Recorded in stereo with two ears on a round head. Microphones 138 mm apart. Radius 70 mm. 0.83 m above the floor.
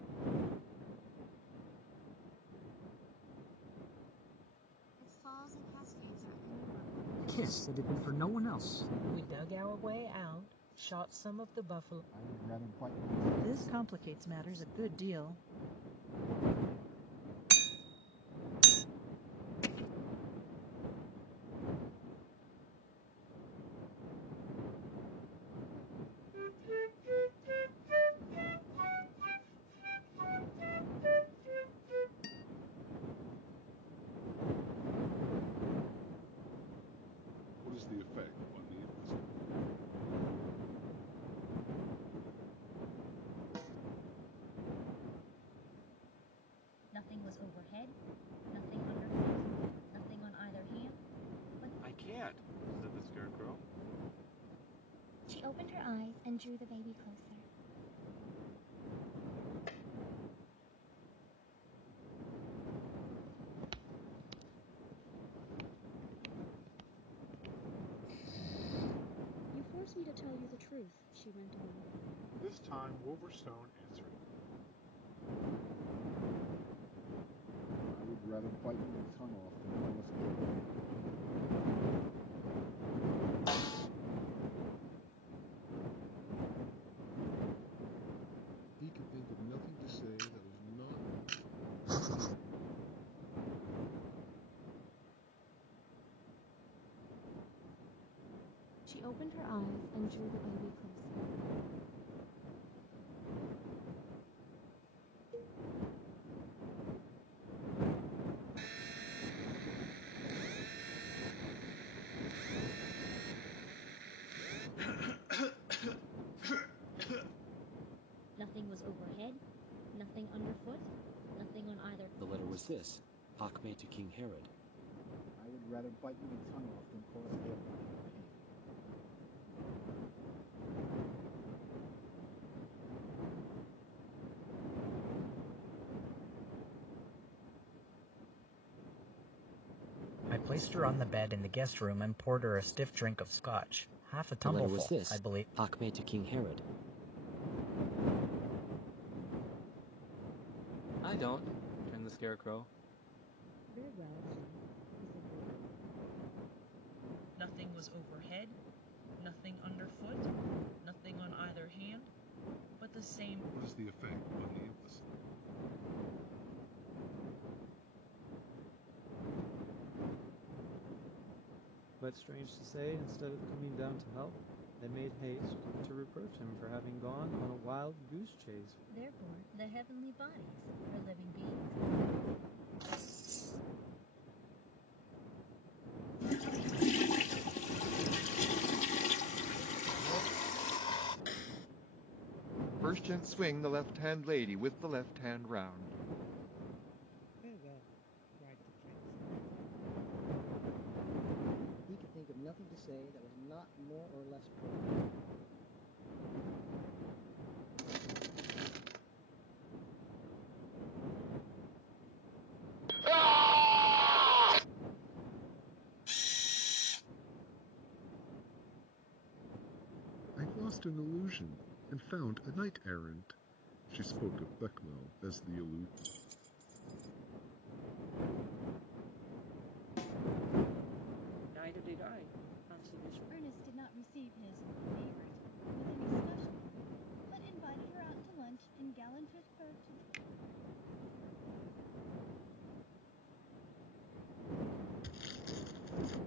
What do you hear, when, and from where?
5.0 s a woman speaking: 20° left (ahead or behind)
7.2 s a man speaking: 25° left (ahead or behind)
9.1 s a woman speaking: 30° right (ahead or behind)
12.1 s a man speaking: 10° left (ahead or behind)
13.4 s a woman speaking: 20° right (ahead or behind)
17.5 s hammering: 75° right (ahead or behind)
19.6 s hammering: 20° left (ahead or behind)
26.3 s a flute: 60° right (ahead or behind)
32.2 s a guitar: 70° left (ahead or behind)
37.6 s a man speaking: 40° right (ahead or behind)
43.5 s a snare drum: 20° right (ahead or behind)
46.9 s a woman speaking: 50° left (ahead or behind)
51.8 s a man speaking: 10° left (ahead or behind)
55.3 s a woman speaking: 45° right (ahead or behind)
59.7 s tapping: 45° left (ahead or behind)
63.3 s footsteps: 25° right (ahead or behind); by 68.0 s 50° right (ahead or behind)
68.1 s snoring: 45° left (ahead or behind)
69.5 s a woman speaking: 40° left (ahead or behind)
72.4 s a man speaking: centre (ahead or behind)
77.9 s a man speaking: 15° left (ahead or behind)
83.5 s a snare drum: 25° left (ahead or behind)
88.8 s a man speaking: 60° left (ahead or behind)
90.2 s a camera shutter: 60° right (ahead or behind)
91.9 s breathing: 25° right (ahead or behind)
98.9 s a woman speaking: 25° left (ahead or behind)
105.3 s a cowbell: 35° right (ahead or behind)
108.6 s a phone buzzing: 70° right (ahead or behind)
114.8 s a cough: 70° left (ahead or behind)
118.4 s a woman speaking: 30° right (ahead or behind)
122.2 s a man speaking: 35° right (ahead or behind)
125.4 s a man speaking: 15° left (ahead or behind)
140.3 s a man speaking: 15° right (ahead or behind)
144.4 s a man speaking: 35° right (ahead or behind)
151.0 s a man speaking: 25° left (ahead or behind)
153.7 s a woman speaking: 40° right (ahead or behind)
157.4 s a woman speaking: 60° right (ahead or behind)
163.5 s a man speaking: 75° right (ahead or behind)
172.0 s a man speaking: 20° right (ahead or behind)
178.9 s a woman speaking: 60° right (ahead or behind)
182.8 s keys jangling: 20° right (ahead or behind)
186.2 s a toilet flushing: 50° left (ahead or behind)
189.9 s a blender: 30° left (ahead or behind)
191.3 s a snare drum: 55° left (ahead or behind)
192.8 s a woman speaking: 10° right (ahead or behind)
197.4 s a man speaking: 45° left (ahead or behind)
201.9 s a man speaking: 5° left (ahead or behind)
207.8 s crushing: 70° right (ahead or behind)
212.9 s a scream: 20° right (ahead or behind)
216.1 s a drill: 50° left (ahead or behind)
220.4 s a man speaking: 5° left (ahead or behind)
226.0 s keys jangling: 30° right (ahead or behind)
230.0 s a snare drum: 45° left (ahead or behind)
231.5 s a woman speaking: 55° right (ahead or behind)
233.3 s a woman speaking: 45° left (ahead or behind)
240.1 s a finger snap: 5° right (ahead or behind)
245.0 s sawing: 65° left (ahead or behind)